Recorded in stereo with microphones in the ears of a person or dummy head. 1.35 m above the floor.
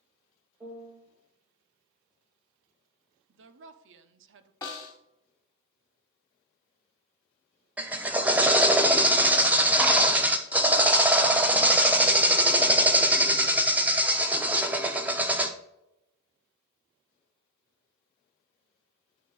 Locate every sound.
0.6 s a piano: 15° right (ahead or behind), 2.0 m
3.3 s a woman speaking: 70° right (ahead or behind), 0.8 m
4.6 s a snare drum: 20° left (ahead or behind), 1.3 m
7.8 s a drill: 5° right (ahead or behind), 0.5 m